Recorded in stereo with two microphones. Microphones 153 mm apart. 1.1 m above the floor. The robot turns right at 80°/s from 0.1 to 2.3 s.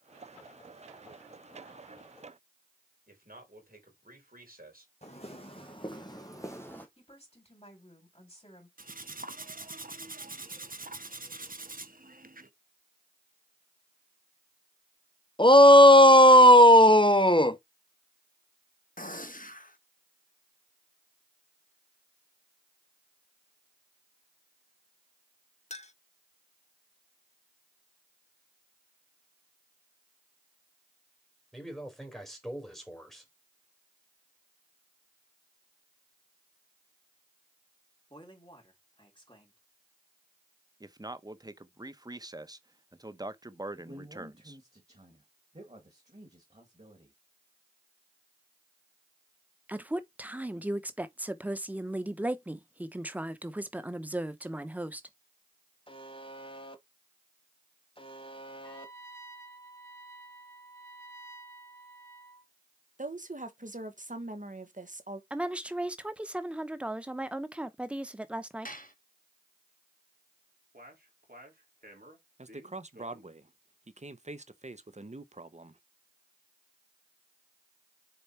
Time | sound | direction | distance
3.1 | a man speaking | 75° right (ahead or behind) | 4 m
5.0 | footsteps | 45° left (ahead or behind) | 2.5 m
7.0 | a woman speaking | 35° left (ahead or behind) | 4 m
8.8 | cutlery clinking | 65° right (ahead or behind) | 0.7 m
15.4 | a shout | 30° left (ahead or behind) | 0.5 m
19.0 | a gunshot | 65° left (ahead or behind) | 0.7 m
25.7 | a clink | 50° left (ahead or behind) | 0.6 m
31.5 | a man speaking | 5° left (ahead or behind) | 3 m
38.1 | a man speaking | 30° left (ahead or behind) | 3.5 m
40.8 | a man speaking | 25° right (ahead or behind) | 0.7 m
43.8 | a man speaking | 45° right (ahead or behind) | 1.8 m
49.7 | a woman speaking | 10° right (ahead or behind) | 0.8 m
55.9 | a buzzer | 35° left (ahead or behind) | 1.1 m
58.6 | a trumpet | 15° left (ahead or behind) | 1.7 m
63.0 | a woman speaking | 60° right (ahead or behind) | 1.1 m
65.3 | a woman speaking | 5° right (ahead or behind) | 0.7 m
68.7 | dishes clattering | 65° left (ahead or behind) | 1.0 m
70.7 | a man speaking | 80° right | 3 m
72.4 | a man speaking | 50° right (ahead or behind) | 0.6 m